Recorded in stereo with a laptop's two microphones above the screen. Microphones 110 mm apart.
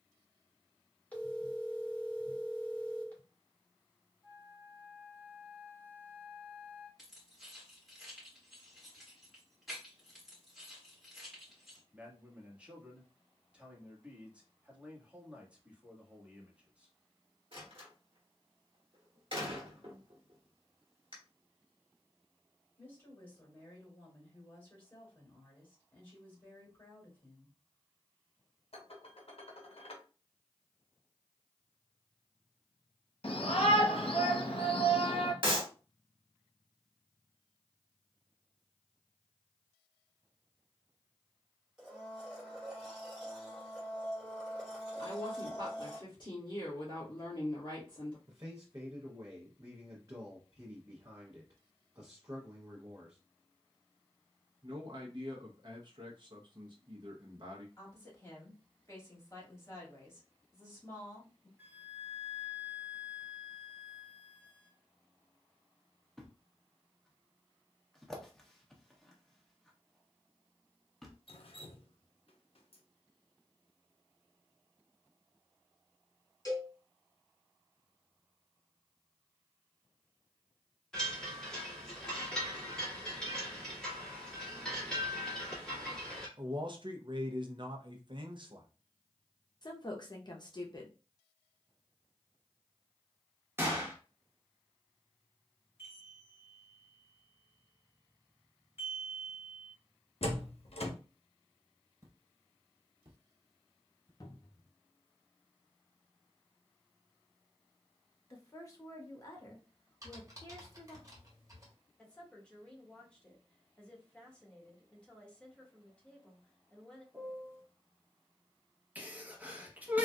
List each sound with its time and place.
1.1 s a phone ringing: 15° left (ahead or behind), 1.6 m
4.2 s a flute: 15° right (ahead or behind), 2 m
7.0 s keys jangling: centre (ahead or behind), 1.7 m
11.9 s a man speaking: 10° right (ahead or behind), 1.3 m
17.5 s a door slam: 55° right (ahead or behind), 1.2 m
22.8 s a woman speaking: 20° left (ahead or behind), 2 m
28.7 s dishes clattering: 65° left (ahead or behind), 0.8 m
33.2 s a shout: 60° left (ahead or behind), 1.0 m
35.4 s a clap: 50° right (ahead or behind), 1.3 m
41.8 s a blender: 5° right (ahead or behind), 1.9 m
45.0 s a woman speaking: 40° left (ahead or behind), 1.8 m
48.3 s a man speaking: 40° right (ahead or behind), 0.8 m
54.6 s a man speaking: 45° right (ahead or behind), 0.8 m
57.8 s a woman speaking: 25° left (ahead or behind), 2.0 m
61.6 s a flute: 20° right (ahead or behind), 1.1 m
66.2 s a thud: 5° left (ahead or behind), 0.6 m
71.3 s dripping: 65° left (ahead or behind), 0.7 m
76.5 s a cowbell: 30° left (ahead or behind), 2.5 m
80.9 s a chime: 10° left (ahead or behind), 1.9 m
86.4 s a man speaking: 50° right (ahead or behind), 0.6 m
89.6 s a woman speaking: 40° left (ahead or behind), 0.7 m
93.6 s a gunshot: 25° right (ahead or behind), 0.9 m
95.8 s a chime: 20° right (ahead or behind), 1.9 m
100.2 s a door slam: 70° left (ahead or behind), 0.8 m
102.0 s footsteps: 30° right (ahead or behind), 1.0 m; by 104.1 s 50° right (ahead or behind), 1.7 m
104.2 s a cupboard door: 35° left (ahead or behind), 0.7 m
108.3 s a woman speaking: 30° left (ahead or behind), 1.2 m
110.0 s typing on a keyboard: 30° right (ahead or behind), 1.5 m
112.0 s a woman speaking: 10° left (ahead or behind), 1.6 m
117.1 s a piano: 20° right (ahead or behind), 0.6 m
119.0 s a sneeze: 15° right (ahead or behind), 0.9 m